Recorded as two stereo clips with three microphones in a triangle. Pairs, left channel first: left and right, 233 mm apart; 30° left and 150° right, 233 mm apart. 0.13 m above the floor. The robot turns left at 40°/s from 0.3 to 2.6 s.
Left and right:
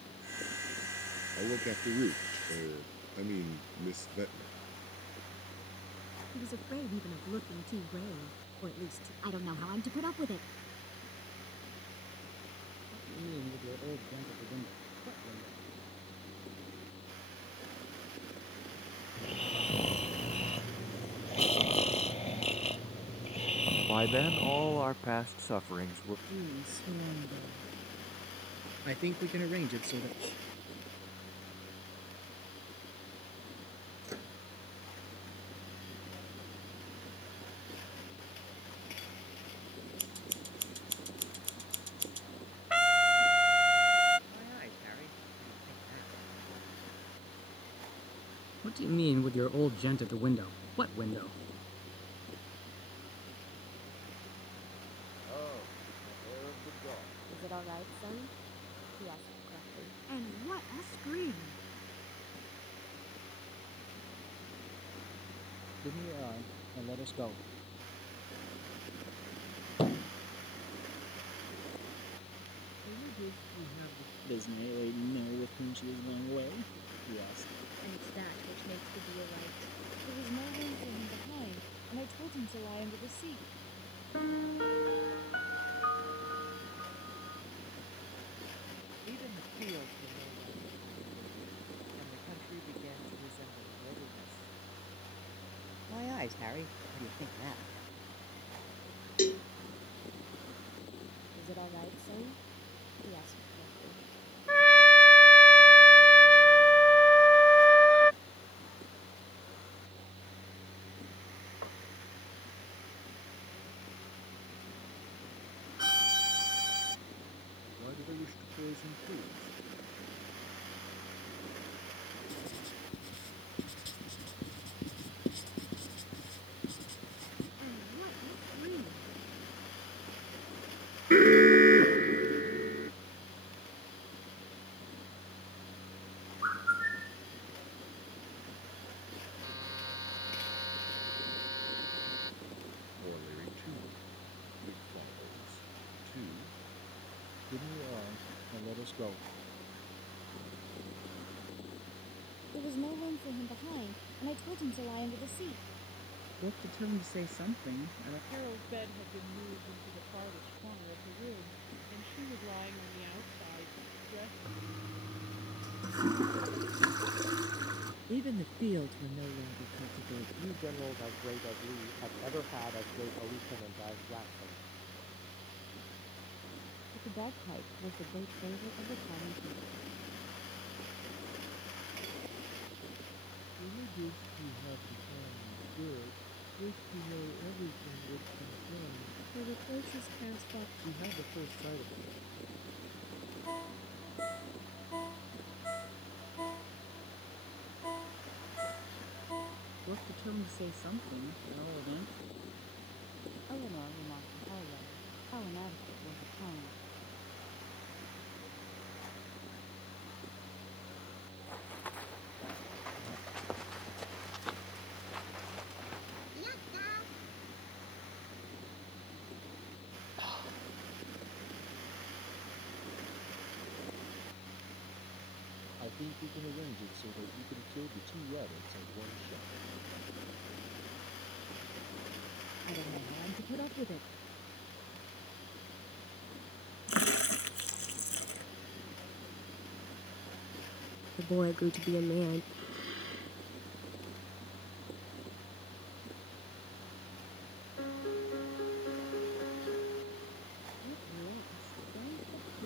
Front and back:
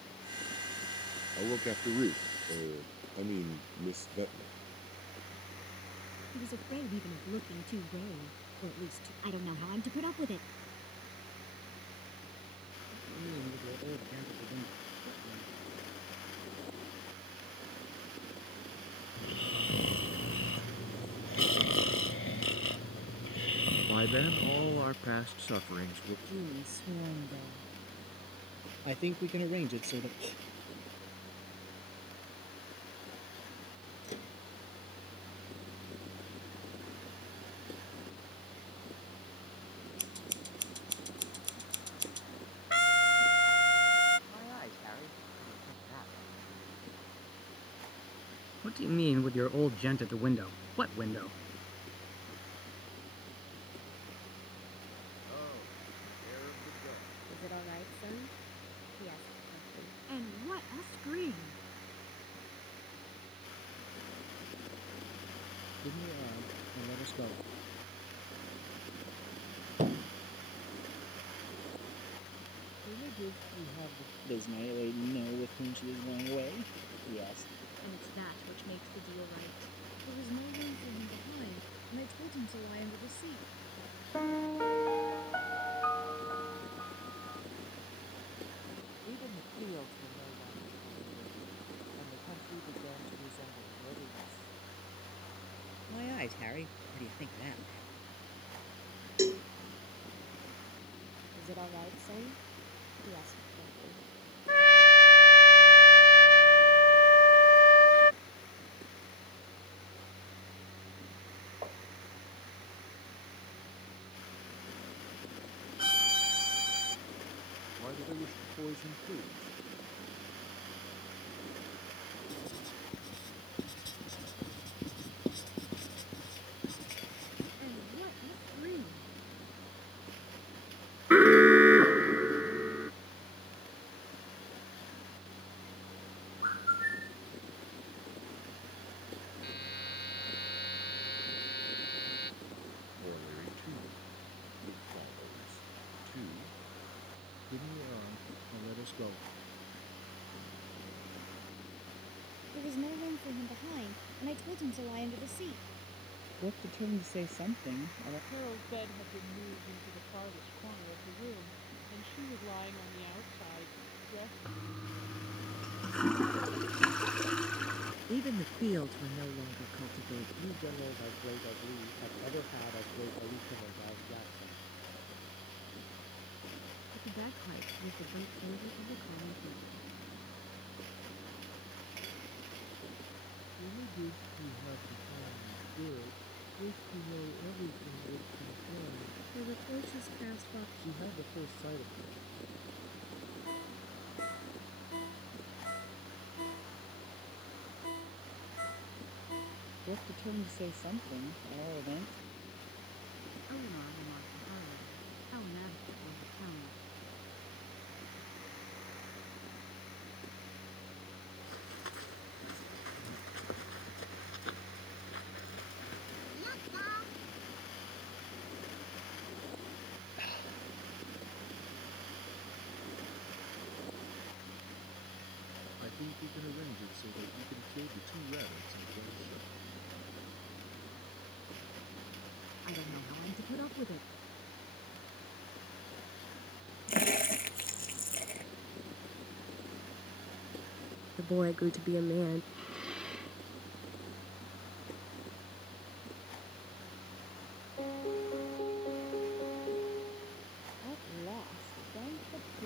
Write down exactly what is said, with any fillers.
I look after Ruth, or, I mean, Miss Ventnor. He was afraid even of looking too brave. Or at least, I don't know how I'm to put up with it. What do you mean with your old gentleman? By then, all our past sufferings were... Please surrender. I think we can arrange it so that... What do you mean with your old gent at the window? What window? Oh, hair of the dog. Is it all right, son? He asked a question. And what a scream! Give me your arm and let us go. Did you have the... Does my lady know with whom she is going away? He asked. And it's that which makes the deal right. There was no room for him behind, and I told him to lie under the seat. He didn't feel to know that, and the country began to resemble wilderness. My eyes, Harry. What do you think of that, man? Is it all right, son? He asked carefully. Why did I wish to poison food? And what a dream! Corollary two. It follows. Two. Give me your arm and let us go. There was no room for him behind, and I told him to lie under the seat. What to tell him to say something? Carol's bed had been moved into the farthest corner of the room, and she was lying on the outside, dressed. Even the fields were no longer cultivated. Few generals as great as Lee have ever had as great a lieutenant as Jackson. But the bagpipe was the great favorite of the common people. Religious who have become good wish to know everything which concerns. There were places cast up. She had the first sight of it. What to tell him to say something, at all events? Eleanor remarked to Arya how inadequate was the tongue. I think we can arrange it so that you can kill the two rabbits in one shot. I don't know how I'm to put up with it. The boy grew to be a man.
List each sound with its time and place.
1.4 s a man speaking: 40° right; by 4.5 s 90° right
6.3 s a woman speaking: 30° left
9.2 s a woman speaking: 135° right
12.9 s a man speaking: 150° right
19.2 s snoring: 30° left
23.9 s a man speaking: 10° left
26.3 s a woman speaking: 110° right
28.9 s a man speaking: 95° right
30.2 s a gasp: 150° left
34.0 s a microwave: 20° right
40.0 s scissors: 115° right
42.7 s a trumpet: 5° right
44.3 s a man speaking: 45° right
48.6 s a man speaking: 105° left
55.2 s a man speaking: 25° left
57.3 s a woman speaking: 20° right
60.1 s a woman speaking: 145° left
65.8 s a man speaking: 5° left
69.8 s a thud: 155° left
72.8 s a man speaking: 95° left
74.2 s a man speaking: 80° left
77.8 s a woman speaking: 50° left
80.1 s a woman speaking: 30° left
84.1 s a piano: 110° left
89.0 s a woman speaking: 40° right
95.9 s a man speaking: 15° right
99.2 s a cowbell: 135° left
101.4 s a woman speaking: 145° left
104.5 s a trumpet: 10° left
111.6 s tapping: 90° right
115.8 s a violin: 130° right
117.8 s a man speaking: 55° right
122.3 s writing: 100° left
127.6 s a woman speaking: 115° right
131.1 s an alarm: 70° right
136.4 s a bird: 75° left
139.4 s a buzzer: 15° right
143.0 s a man speaking: 120° right
147.5 s a man speaking: 150° right
152.6 s a woman speaking: 155° left
156.4 s a woman speaking: 95° right
158.3 s a woman speaking: 35° right
164.4 s a toilet flushing: 50° right
168.1 s a woman speaking: 60° right
170.4 s a man speaking: 10° right
176.9 s a woman speaking: 25° left
183.6 s a man speaking: 55° left
189.3 s a woman speaking: 45° left
190.8 s a man speaking: 60° left
193.4 s a ringtone: 10° left
199.8 s a woman speaking: 100° right
203.5 s a woman speaking: 20° left
211.5 s running footsteps: 10° left; by 216.2 s 5° right
216.3 s a woman speaking: 135° right
220.2 s breathing: 20° right
225.8 s a man speaking: 150° right
232.6 s a woman speaking: 45° left
236.9 s a crack: 80° left
241.2 s a woman speaking: 145° left
242.5 s dishes clattering: 65° right
247.8 s a piano: 90° left
250.8 s a woman speaking: 110° left